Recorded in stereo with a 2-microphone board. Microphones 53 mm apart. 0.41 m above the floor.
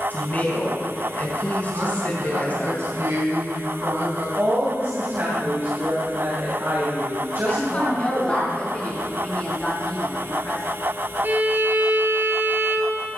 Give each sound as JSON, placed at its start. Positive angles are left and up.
{"t": 0.1, "sound": "a woman speaking", "side_deg": 30, "distance_m": 3.5}
{"t": 1.7, "sound": "a man speaking", "side_deg": -65, "distance_m": 4.5}
{"t": 4.4, "sound": "a woman speaking", "side_deg": -50, "distance_m": 2.5}
{"t": 7.5, "sound": "a woman speaking", "side_deg": 25, "distance_m": 4.0}
{"t": 11.2, "sound": "a violin", "side_deg": -35, "distance_m": 1.8}